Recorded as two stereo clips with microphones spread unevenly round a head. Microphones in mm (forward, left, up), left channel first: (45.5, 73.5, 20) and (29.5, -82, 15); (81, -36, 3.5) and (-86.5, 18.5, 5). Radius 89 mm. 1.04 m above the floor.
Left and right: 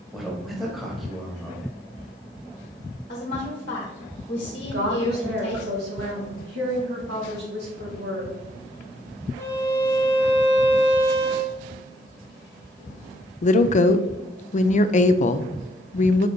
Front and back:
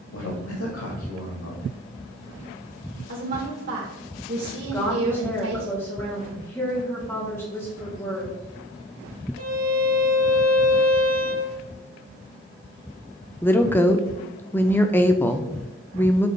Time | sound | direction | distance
0.1 | a man speaking | 5° right | 1.6 m
3.1 | a woman speaking | 140° left | 1.0 m
4.7 | a woman speaking | 95° right | 3 m
9.4 | a violin | 165° left | 1.9 m
13.4 | a woman speaking | 60° left | 0.5 m